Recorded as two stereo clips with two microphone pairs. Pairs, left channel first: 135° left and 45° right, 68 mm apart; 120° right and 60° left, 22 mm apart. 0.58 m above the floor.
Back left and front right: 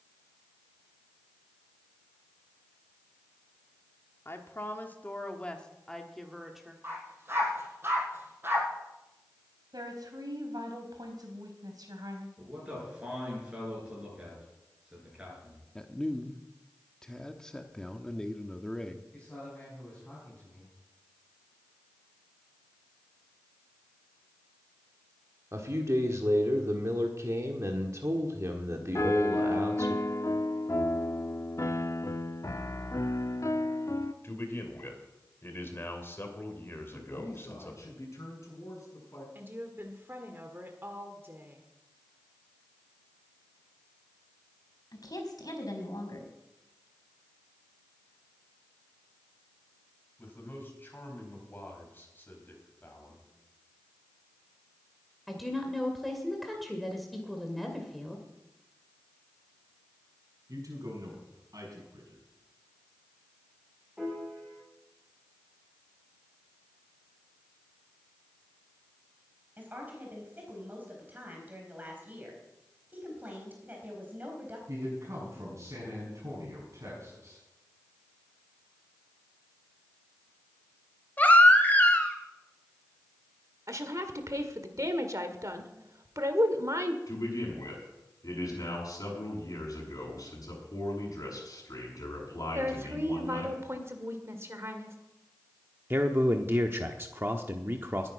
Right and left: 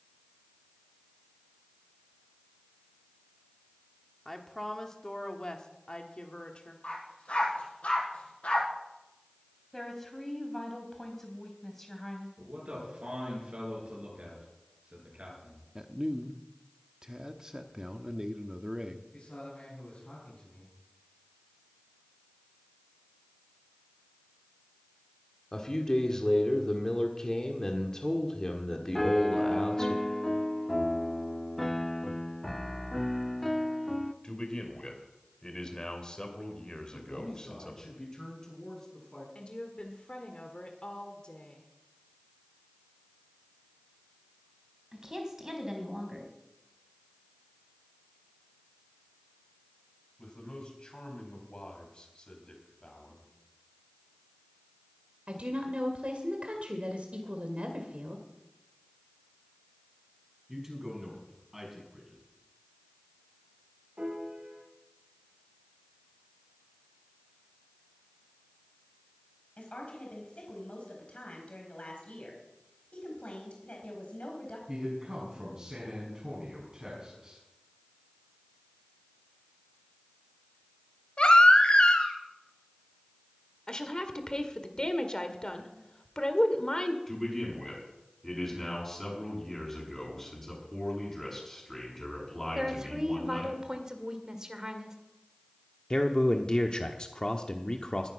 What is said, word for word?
I promised Dora West I'd give her a turn. There are three vital points of weakness, Your Highness. What a fine fellow to look at, said the captain. At noon, Tad sat down and ate another egg. You saw the man who was talking to me. A few days later, the miller came and told him that the old ounce... To begin with, it is now several years ago since I should be turned towards the fire. And you have been fretting over it all day. I can't stand it any longer. With the most charming of wives, said Dick Fallon. I do not know a place in the country that is equal to Netherfield. You two go north. I take Richard. As Archie had been sickly most of the time during the last year, he complained that there was no reduction. He had come from San Antonio, Texas. I shall have to pay for the damage I've done, but I wouldn't mind. To begin with, it is now several years ago since a poorly dressed stranger applied to me one night. There are three vital points of weakness, Your Highness. Caribou and deer tracks crossed and recrossed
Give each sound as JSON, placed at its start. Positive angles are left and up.
{"t": 4.2, "sound": "a woman speaking", "azimuth_deg": 165, "distance_m": 1.6}
{"t": 6.8, "sound": "a dog barking", "azimuth_deg": -100, "distance_m": 5.0}
{"t": 9.7, "sound": "a woman speaking", "azimuth_deg": -45, "distance_m": 3.5}
{"t": 12.4, "sound": "a man speaking", "azimuth_deg": 30, "distance_m": 9.0}
{"t": 15.8, "sound": "a man speaking", "azimuth_deg": 65, "distance_m": 1.1}
{"t": 19.1, "sound": "a man speaking", "azimuth_deg": -155, "distance_m": 6.0}
{"t": 25.5, "sound": "a man speaking", "azimuth_deg": -70, "distance_m": 1.6}
{"t": 28.9, "sound": "a piano", "azimuth_deg": 160, "distance_m": 0.7}
{"t": 34.2, "sound": "a man speaking", "azimuth_deg": -175, "distance_m": 3.0}
{"t": 36.9, "sound": "a man speaking", "azimuth_deg": 180, "distance_m": 6.5}
{"t": 39.4, "sound": "a woman speaking", "azimuth_deg": -95, "distance_m": 1.8}
{"t": 44.9, "sound": "a woman speaking", "azimuth_deg": 120, "distance_m": 3.5}
{"t": 50.2, "sound": "a man speaking", "azimuth_deg": -165, "distance_m": 4.5}
{"t": 55.3, "sound": "a woman speaking", "azimuth_deg": 45, "distance_m": 2.0}
{"t": 60.5, "sound": "a man speaking", "azimuth_deg": -15, "distance_m": 5.5}
{"t": 64.0, "sound": "a piano", "azimuth_deg": 40, "distance_m": 7.0}
{"t": 69.6, "sound": "a woman speaking", "azimuth_deg": -105, "distance_m": 4.5}
{"t": 74.7, "sound": "a man speaking", "azimuth_deg": -5, "distance_m": 6.5}
{"t": 81.2, "sound": "a baby crying", "azimuth_deg": -160, "distance_m": 2.0}
{"t": 83.7, "sound": "a woman speaking", "azimuth_deg": -75, "distance_m": 1.8}
{"t": 87.1, "sound": "a man speaking", "azimuth_deg": 165, "distance_m": 6.0}
{"t": 92.5, "sound": "a woman speaking", "azimuth_deg": 0, "distance_m": 2.0}
{"t": 95.9, "sound": "a man speaking", "azimuth_deg": -85, "distance_m": 1.0}